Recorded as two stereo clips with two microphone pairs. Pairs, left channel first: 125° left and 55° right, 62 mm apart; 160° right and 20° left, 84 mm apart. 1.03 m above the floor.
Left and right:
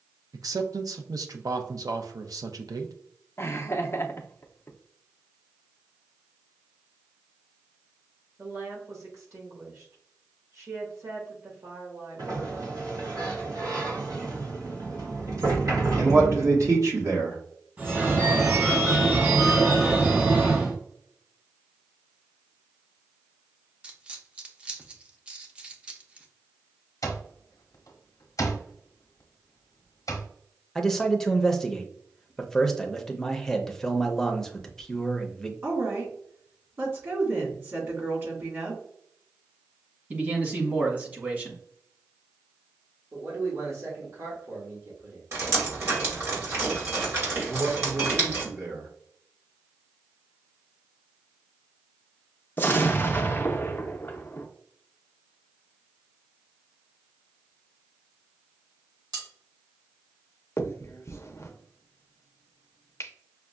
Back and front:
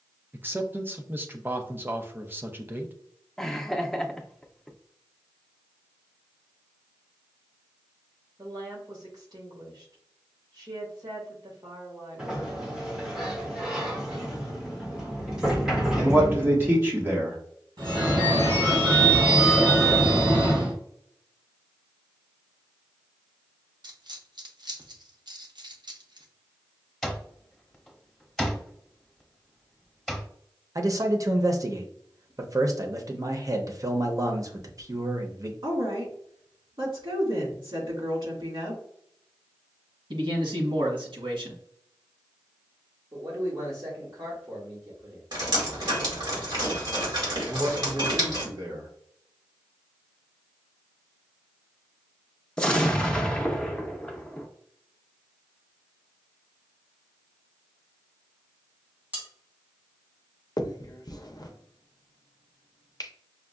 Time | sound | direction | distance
0.3 | a man speaking | 45° right | 0.6 m
3.4 | laughter | 120° left | 0.5 m
8.4 | a woman speaking | 20° right | 1.6 m
12.2 | a sliding door | 60° right | 1.3 m
16.0 | a man speaking | 40° right | 1.3 m
17.8 | a phone ringing | 5° right | 1.8 m
23.8 | a dropped coin | 15° left | 0.6 m
27.0 | an alarm clock | 115° left | 0.8 m
30.8 | a man speaking | 45° left | 0.7 m
35.6 | a woman speaking | 5° right | 2 m
40.1 | a man speaking | 5° left | 1.4 m
43.1 | a man speaking | 25° right | 1.7 m
45.3 | dripping | 15° right | 2.0 m
47.5 | a man speaking | 20° right | 1.4 m
52.6 | an explosion | 135° left | 0.6 m
59.1 | cutlery clinking | 50° right | 2 m
60.6 | a finger snap | 165° left | 0.5 m